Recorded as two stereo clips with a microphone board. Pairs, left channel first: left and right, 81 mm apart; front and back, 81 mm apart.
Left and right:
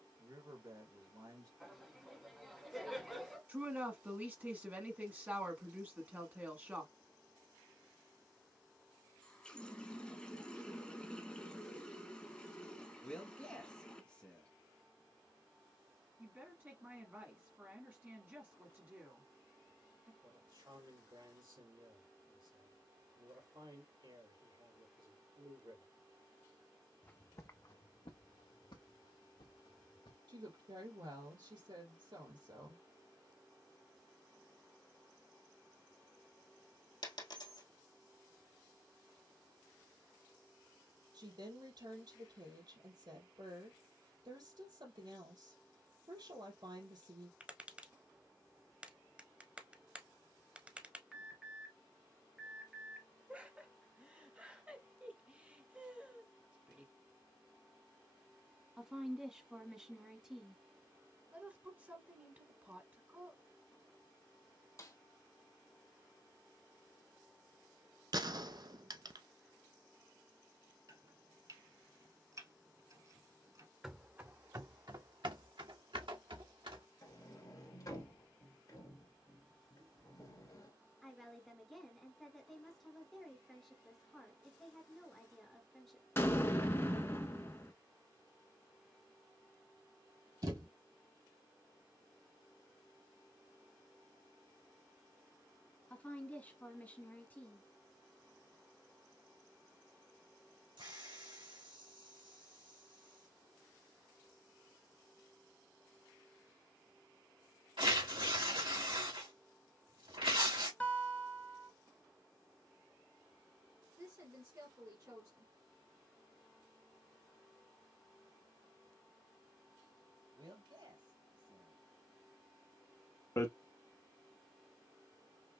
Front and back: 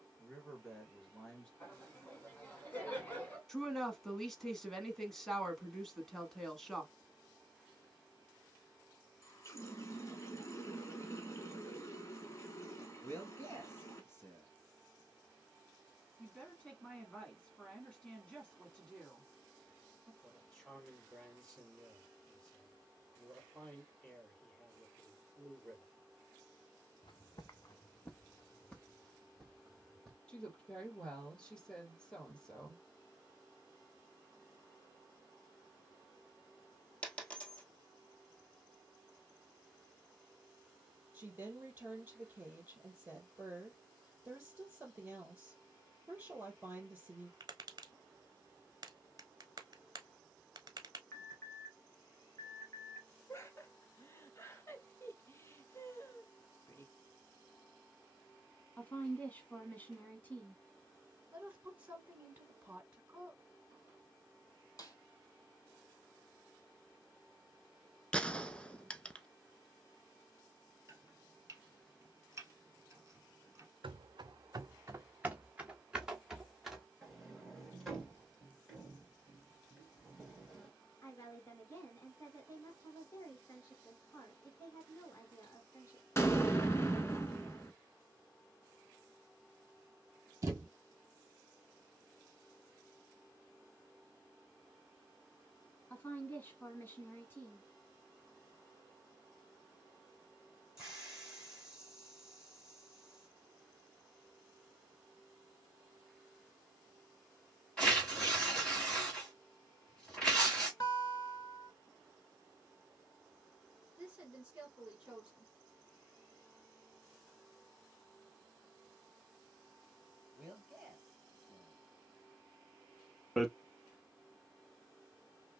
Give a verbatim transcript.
riverbed with limes. True enough, the least taste of anything sour produced the telltale shock. Well, guess, he said. You'd better take my advice, for I understand just what to do. What a charming grand seigneur, he said. And what a fine air he had with his blue ribbon. You look very well, she said, so-and-so. She then returned to the cage and said, Bird, there is still something else. Where shall I find the seed? A fine dish for a missionary tea. Let us put something into the pot to cook. I rallied them again and said that they must have a very friendshipless heart if they had no idea of friendship. A fine dish for a missionary tea. This had been skillfully chosen. We'll guess. But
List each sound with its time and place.
0.2 s a man speaking: 80° right, 3 m
1.6 s laughter: 5° right, 1.6 m
3.5 s a woman speaking: 80° right, 1.1 m
9.2 s a running tap: 20° left, 0.9 m
13.0 s a man speaking: 20° left, 1.9 m
16.2 s a woman speaking: 65° right, 1.5 m
20.2 s a man speaking: 80° right, 3 m
27.0 s footsteps: 25° left, 0.7 m; by 30.2 s 90° left, 1.9 m
30.3 s a woman speaking: 80° right, 3.5 m
37.0 s a dropped coin: 70° left, 1.6 m
41.1 s a woman speaking: 110° right, 3 m
47.4 s tapping: 160° right, 0.9 m
51.1 s an alarm: 20° right, 1.8 m
53.3 s laughter: 30° right, 1.2 m
58.8 s a woman speaking: 20° right, 1.2 m
61.3 s a woman speaking: 130° right, 1.4 m
64.8 s a snare drum: 40° left, 0.8 m
68.1 s a gunshot: 75° right, 0.5 m
70.9 s chopping: 130° right, 1.5 m
73.8 s running footsteps: 170° right, 0.6 m; by 76.9 s 90° right, 1.7 m
77.0 s a sliding door: 85° left, 2 m
81.0 s a woman speaking: 10° left, 1.3 m
86.2 s an explosion: 45° left, 0.7 m
90.4 s a thud: 125° right, 1.4 m
95.9 s a woman speaking: 40° left, 1.4 m
100.8 s a hiss: 100° right, 3 m
107.8 s tearing paper: 80° right, 2.5 m
110.8 s a guitar: 20° left, 1.2 m
114.0 s a woman speaking: 110° right, 1.5 m
120.3 s a man speaking: 95° right, 3 m
123.4 s hammering: 85° left, 0.7 m